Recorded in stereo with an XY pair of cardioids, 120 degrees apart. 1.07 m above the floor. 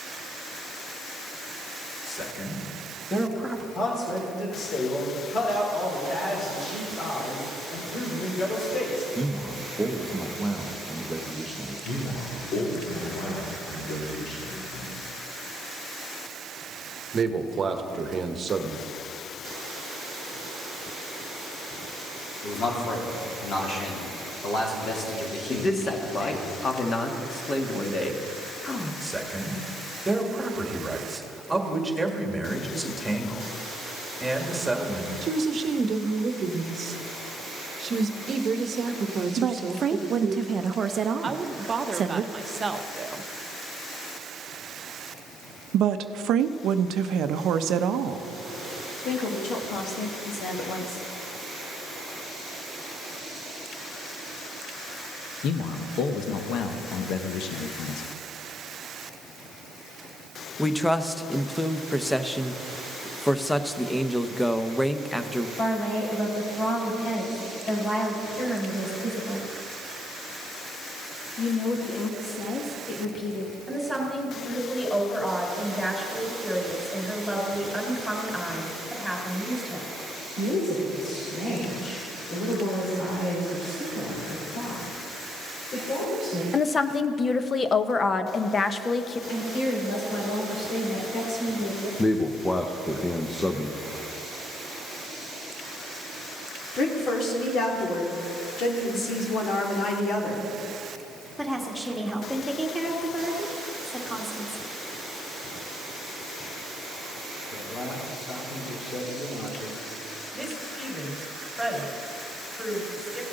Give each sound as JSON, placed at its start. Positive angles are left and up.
{"t": 2.1, "sound": "a man speaking", "azimuth_deg": 45, "distance_m": 2.0}
{"t": 3.8, "sound": "a man speaking", "azimuth_deg": 45, "distance_m": 3.5}
{"t": 9.2, "sound": "a man speaking", "azimuth_deg": -10, "distance_m": 0.9}
{"t": 11.8, "sound": "a man speaking", "azimuth_deg": 60, "distance_m": 2.5}
{"t": 17.1, "sound": "a man speaking", "azimuth_deg": -35, "distance_m": 1.1}
{"t": 22.4, "sound": "a man speaking", "azimuth_deg": 50, "distance_m": 3.0}
{"t": 25.5, "sound": "a man speaking", "azimuth_deg": 35, "distance_m": 1.5}
{"t": 29.0, "sound": "a man speaking", "azimuth_deg": -5, "distance_m": 1.8}
{"t": 35.2, "sound": "a woman speaking", "azimuth_deg": -40, "distance_m": 1.0}
{"t": 39.4, "sound": "a woman speaking", "azimuth_deg": -40, "distance_m": 0.5}
{"t": 41.2, "sound": "a woman speaking", "azimuth_deg": -30, "distance_m": 0.8}
{"t": 45.7, "sound": "a woman speaking", "azimuth_deg": -65, "distance_m": 0.6}
{"t": 49.0, "sound": "a woman speaking", "azimuth_deg": 60, "distance_m": 1.4}
{"t": 55.4, "sound": "a man speaking", "azimuth_deg": 70, "distance_m": 0.9}
{"t": 60.6, "sound": "a man speaking", "azimuth_deg": 5, "distance_m": 0.7}
{"t": 65.6, "sound": "a woman speaking", "azimuth_deg": 70, "distance_m": 4.5}
{"t": 71.4, "sound": "a woman speaking", "azimuth_deg": 40, "distance_m": 1.3}
{"t": 73.7, "sound": "a woman speaking", "azimuth_deg": 5, "distance_m": 3.5}
{"t": 80.4, "sound": "a woman speaking", "azimuth_deg": 65, "distance_m": 4.0}
{"t": 86.5, "sound": "a woman speaking", "azimuth_deg": 35, "distance_m": 0.7}
{"t": 89.3, "sound": "a woman speaking", "azimuth_deg": 65, "distance_m": 4.5}
{"t": 92.0, "sound": "a man speaking", "azimuth_deg": 15, "distance_m": 0.7}
{"t": 96.8, "sound": "a woman speaking", "azimuth_deg": 65, "distance_m": 2.5}
{"t": 101.4, "sound": "a woman speaking", "azimuth_deg": 0, "distance_m": 1.8}
{"t": 107.5, "sound": "a man speaking", "azimuth_deg": 40, "distance_m": 3.0}
{"t": 110.3, "sound": "a woman speaking", "azimuth_deg": 5, "distance_m": 3.5}